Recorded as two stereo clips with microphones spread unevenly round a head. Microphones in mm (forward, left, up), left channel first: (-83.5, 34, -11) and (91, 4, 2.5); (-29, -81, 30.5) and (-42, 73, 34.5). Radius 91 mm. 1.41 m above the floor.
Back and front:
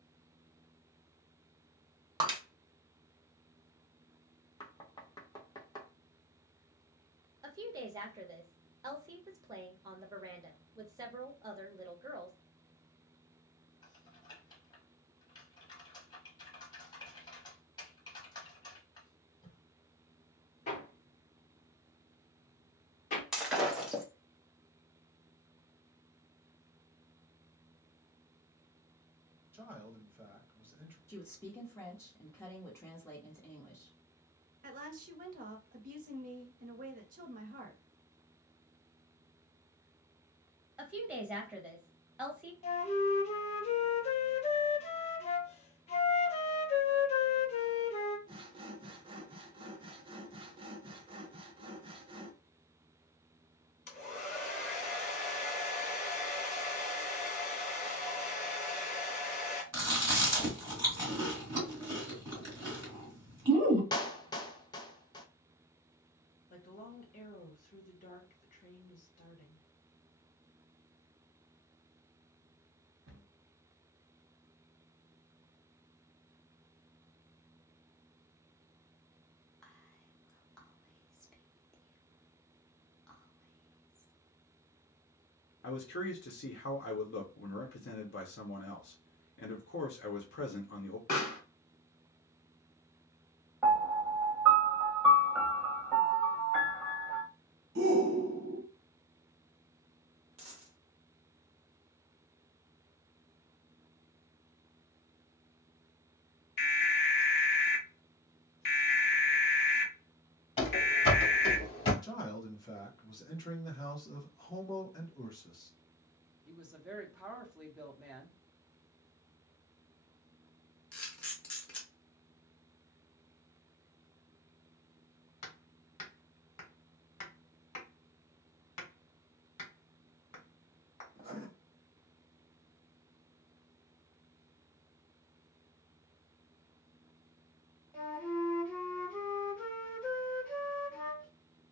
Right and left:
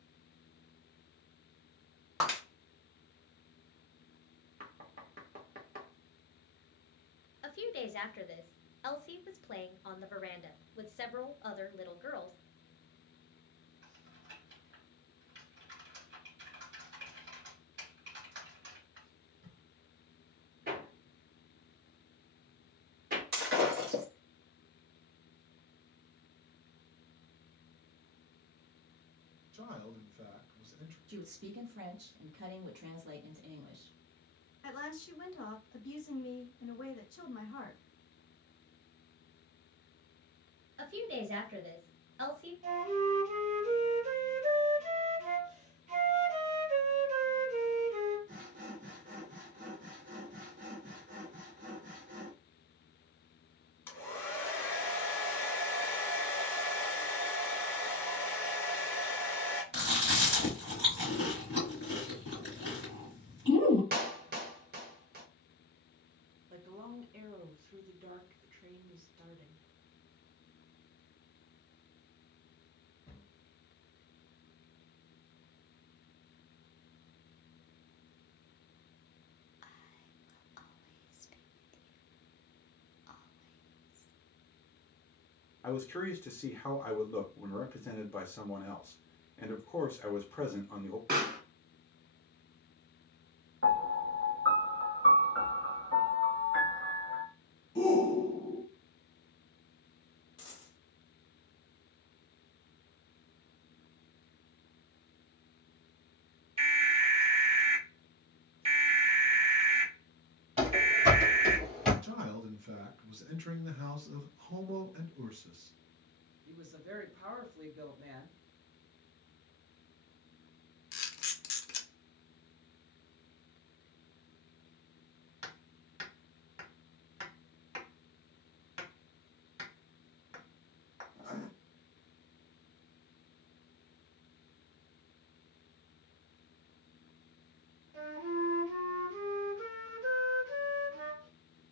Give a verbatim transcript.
A few days after this, Elsie was playing on the veranda with several other little girls. Child, in fact, was interested. She would speak in French, and cutting would translate into English. At last she went off, abusing me in a way that chilled my heart. A few days after this, Elsie... Like a long arrow through the dark, the train was starting. I was curious to see how I would look when represented by someone else, and of course I was present on the opening. Child, in fact, was entering the house of Homo and Ursus. He was a very powerfully built man.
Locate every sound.
2.2 s breaking glass: 10° left, 0.7 m
4.6 s knocking: 100° left, 0.6 m
7.4 s a woman speaking: 85° right, 0.6 m
13.8 s typing on a keyboard: 100° left, 1.1 m
20.7 s hammering: 120° left, 1.0 m
23.3 s breaking glass: 70° left, 0.9 m
29.5 s a man speaking: 70° left, 1.3 m
31.1 s a woman speaking: 95° left, 0.9 m
34.6 s a woman speaking: 55° right, 0.7 m
40.8 s a woman speaking: 70° left, 1.3 m
42.6 s a flute: 120° left, 0.5 m
48.3 s sawing: 50° left, 0.5 m
53.9 s a hair dryer: 155° right, 1.1 m
59.7 s chewing: 55° left, 1.6 m
63.9 s a clap: 100° left, 0.6 m
66.5 s a woman speaking: 130° left, 1.2 m
73.1 s a cupboard door: 25° right, 1.0 m
79.6 s whispering: 110° right, 0.6 m
85.6 s a man speaking: 160° right, 0.6 m
91.1 s a pop: 125° left, 1.2 m
93.6 s a piano: 70° left, 1.3 m
97.8 s a shout: 20° right, 1.0 m
100.4 s a dropped coin: 30° right, 0.9 m
106.6 s an alarm: 145° left, 0.8 m
110.6 s running footsteps: 125° left, 1.7 m; by 111.9 s 170° right, 1.4 m
112.0 s a man speaking: 100° left, 0.8 m
116.5 s a woman speaking: 75° left, 0.9 m
120.9 s a camera shutter: 105° right, 0.6 m
125.4 s hammering: 130° left, 1.5 m
131.2 s writing: 50° left, 1.0 m
137.9 s a flute: 85° left, 0.8 m